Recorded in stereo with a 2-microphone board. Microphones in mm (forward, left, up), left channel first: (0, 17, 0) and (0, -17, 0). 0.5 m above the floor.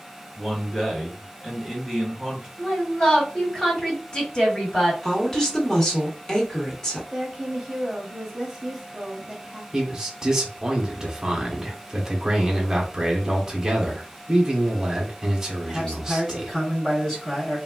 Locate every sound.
0.3 s a man speaking: 10° left (ahead or behind), 1.1 m
2.6 s a woman speaking: 20° left (ahead or behind), 1.3 m
5.0 s a woman speaking: 15° left (ahead or behind), 1.0 m
7.1 s a woman speaking: centre (ahead or behind), 0.9 m
9.7 s a man speaking: 15° right (ahead or behind), 1.0 m
15.7 s a man speaking: 20° left (ahead or behind), 1.4 m